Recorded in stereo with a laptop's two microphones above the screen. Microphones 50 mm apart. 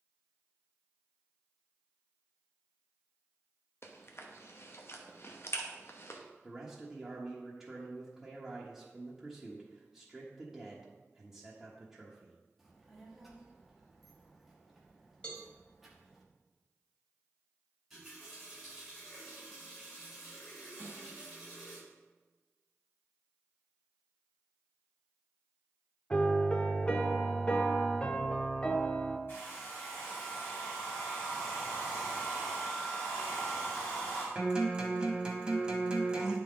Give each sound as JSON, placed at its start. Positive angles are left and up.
{"t": 3.8, "sound": "chewing", "side_deg": 55, "distance_m": 0.6}
{"t": 6.4, "sound": "a man speaking", "side_deg": -5, "distance_m": 1.3}
{"t": 12.6, "sound": "a child speaking", "side_deg": 0, "distance_m": 1.3}
{"t": 15.2, "sound": "a cowbell", "side_deg": 20, "distance_m": 1.6}
{"t": 17.9, "sound": "a running tap", "side_deg": 0, "distance_m": 3.5}
{"t": 20.8, "sound": "a snare drum", "side_deg": -60, "distance_m": 2.5}
{"t": 26.1, "sound": "a piano", "side_deg": 20, "distance_m": 0.6}
{"t": 29.3, "sound": "a hair dryer", "side_deg": 45, "distance_m": 3.0}
{"t": 34.4, "sound": "a guitar", "side_deg": -15, "distance_m": 1.3}